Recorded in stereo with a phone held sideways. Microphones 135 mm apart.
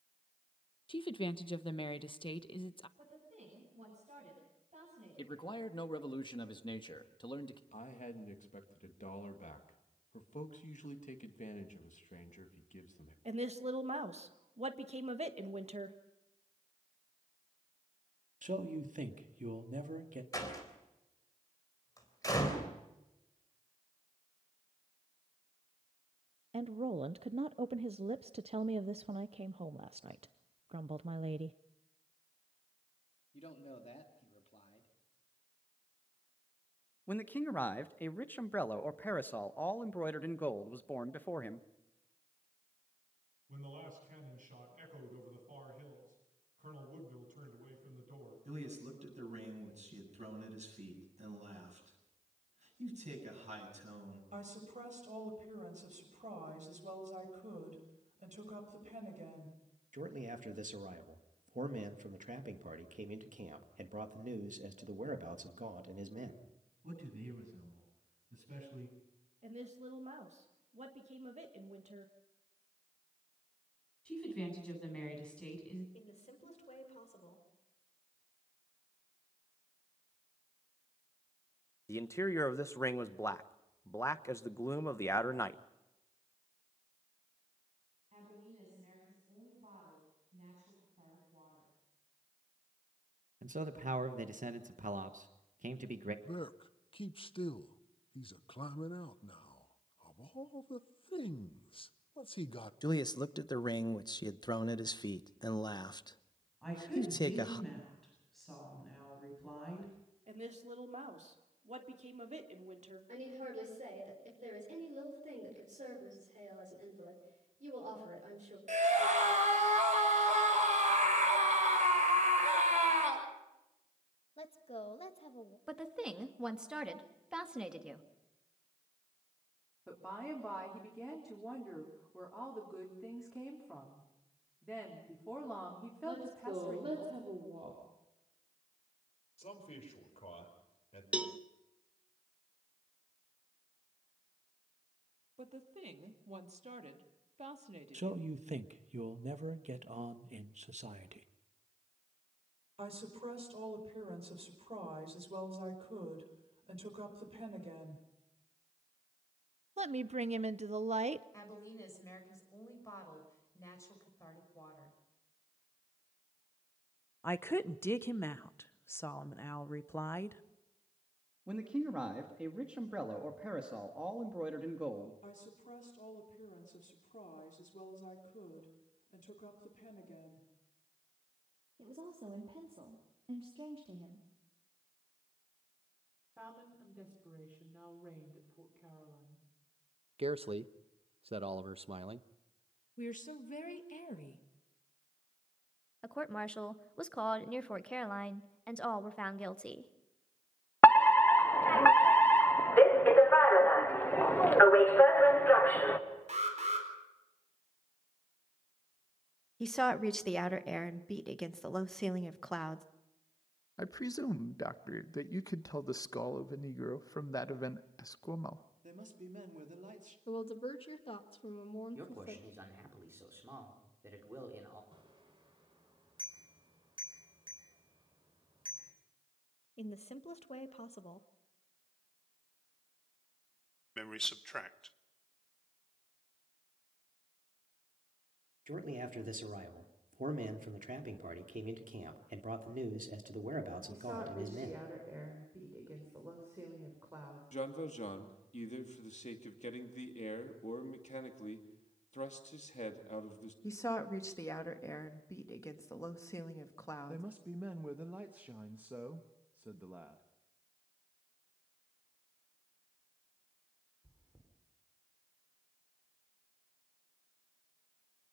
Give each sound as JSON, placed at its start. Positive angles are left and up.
{"t": 0.9, "sound": "a woman speaking", "side_deg": 40, "distance_m": 1.0}
{"t": 3.0, "sound": "a woman speaking", "side_deg": -60, "distance_m": 8.0}
{"t": 5.2, "sound": "a man speaking", "side_deg": 35, "distance_m": 1.5}
{"t": 7.7, "sound": "a man speaking", "side_deg": 65, "distance_m": 2.0}
{"t": 13.2, "sound": "a woman speaking", "side_deg": -55, "distance_m": 1.5}
{"t": 18.4, "sound": "a man speaking", "side_deg": -75, "distance_m": 1.9}
{"t": 20.3, "sound": "a door slam", "side_deg": 25, "distance_m": 3.5}
{"t": 26.5, "sound": "a woman speaking", "side_deg": -50, "distance_m": 0.5}
{"t": 33.3, "sound": "a man speaking", "side_deg": 50, "distance_m": 2.5}
{"t": 37.1, "sound": "a man speaking", "side_deg": 15, "distance_m": 0.9}
{"t": 43.5, "sound": "a man speaking", "side_deg": -75, "distance_m": 9.0}
{"t": 48.5, "sound": "a man speaking", "side_deg": -60, "distance_m": 8.5}
{"t": 54.3, "sound": "a woman speaking", "side_deg": -65, "distance_m": 7.0}
{"t": 59.9, "sound": "a man speaking", "side_deg": -70, "distance_m": 2.0}
{"t": 66.8, "sound": "a man speaking", "side_deg": -75, "distance_m": 8.5}
{"t": 69.4, "sound": "a woman speaking", "side_deg": -60, "distance_m": 1.7}
{"t": 74.0, "sound": "a woman speaking", "side_deg": 5, "distance_m": 9.0}
{"t": 75.9, "sound": "a woman speaking", "side_deg": 55, "distance_m": 5.5}
{"t": 81.9, "sound": "a man speaking", "side_deg": 20, "distance_m": 0.9}
{"t": 88.1, "sound": "a woman speaking", "side_deg": -60, "distance_m": 8.0}
{"t": 93.4, "sound": "a man speaking", "side_deg": -70, "distance_m": 1.3}
{"t": 96.2, "sound": "a man speaking", "side_deg": 40, "distance_m": 0.9}
{"t": 102.8, "sound": "a man speaking", "side_deg": 30, "distance_m": 0.8}
{"t": 106.6, "sound": "a woman speaking", "side_deg": 0, "distance_m": 8.0}
{"t": 110.3, "sound": "a woman speaking", "side_deg": -60, "distance_m": 2.5}
{"t": 113.1, "sound": "a woman speaking", "side_deg": -65, "distance_m": 5.0}
{"t": 118.7, "sound": "a scream", "side_deg": -65, "distance_m": 6.5}
{"t": 124.4, "sound": "a woman speaking", "side_deg": 50, "distance_m": 1.8}
{"t": 125.7, "sound": "a woman speaking", "side_deg": -5, "distance_m": 2.0}
{"t": 129.9, "sound": "a woman speaking", "side_deg": 0, "distance_m": 3.5}
{"t": 136.1, "sound": "a woman speaking", "side_deg": -45, "distance_m": 3.5}
{"t": 139.4, "sound": "a man speaking", "side_deg": 50, "distance_m": 5.0}
{"t": 141.1, "sound": "a cowbell", "side_deg": -10, "distance_m": 1.1}
{"t": 145.4, "sound": "a woman speaking", "side_deg": -55, "distance_m": 2.0}
{"t": 147.9, "sound": "a man speaking", "side_deg": -60, "distance_m": 1.2}
{"t": 152.8, "sound": "a woman speaking", "side_deg": -45, "distance_m": 5.0}
{"t": 159.8, "sound": "a woman speaking", "side_deg": -55, "distance_m": 0.6}
{"t": 161.3, "sound": "a woman speaking", "side_deg": 20, "distance_m": 6.0}
{"t": 167.2, "sound": "a woman speaking", "side_deg": 20, "distance_m": 0.8}
{"t": 171.5, "sound": "a man speaking", "side_deg": -10, "distance_m": 1.7}
{"t": 175.2, "sound": "a woman speaking", "side_deg": 70, "distance_m": 3.0}
{"t": 181.8, "sound": "a woman speaking", "side_deg": -45, "distance_m": 2.0}
{"t": 186.4, "sound": "a woman speaking", "side_deg": -10, "distance_m": 5.0}
{"t": 190.2, "sound": "a man speaking", "side_deg": -45, "distance_m": 0.8}
{"t": 193.0, "sound": "a woman speaking", "side_deg": 75, "distance_m": 1.9}
{"t": 196.0, "sound": "a woman speaking", "side_deg": 10, "distance_m": 1.1}
{"t": 200.8, "sound": "a fire alarm", "side_deg": 15, "distance_m": 1.1}
{"t": 206.3, "sound": "an alarm", "side_deg": -60, "distance_m": 4.5}
{"t": 209.6, "sound": "a woman speaking", "side_deg": 5, "distance_m": 1.1}
{"t": 213.8, "sound": "a man speaking", "side_deg": 25, "distance_m": 0.8}
{"t": 218.8, "sound": "a man speaking", "side_deg": -70, "distance_m": 2.5}
{"t": 220.3, "sound": "a woman speaking", "side_deg": 45, "distance_m": 1.8}
{"t": 221.9, "sound": "a man speaking", "side_deg": -20, "distance_m": 4.5}
{"t": 224.9, "sound": "a bicycle bell", "side_deg": -40, "distance_m": 3.5}
{"t": 229.8, "sound": "a woman speaking", "side_deg": 50, "distance_m": 1.2}
{"t": 234.0, "sound": "a man speaking", "side_deg": 5, "distance_m": 0.9}
{"t": 238.7, "sound": "a man speaking", "side_deg": -90, "distance_m": 2.5}
{"t": 243.9, "sound": "a woman speaking", "side_deg": -20, "distance_m": 4.5}
{"t": 247.5, "sound": "a man speaking", "side_deg": 60, "distance_m": 2.5}
{"t": 253.6, "sound": "a woman speaking", "side_deg": 20, "distance_m": 1.9}
{"t": 257.1, "sound": "a man speaking", "side_deg": -10, "distance_m": 1.1}
{"t": 264.0, "sound": "chewing", "side_deg": -25, "distance_m": 4.5}